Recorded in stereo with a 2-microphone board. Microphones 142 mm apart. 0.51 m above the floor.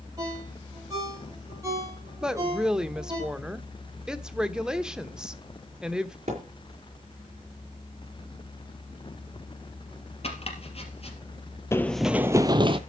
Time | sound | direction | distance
0.2 | a ringtone | 25° right (ahead or behind) | 5.5 m
2.2 | a woman speaking | 5° right (ahead or behind) | 1.0 m
6.3 | a splash | 50° right (ahead or behind) | 5.5 m
10.2 | chopping | 45° left (ahead or behind) | 2.5 m
11.7 | running footsteps | 20° left (ahead or behind) | 0.7 m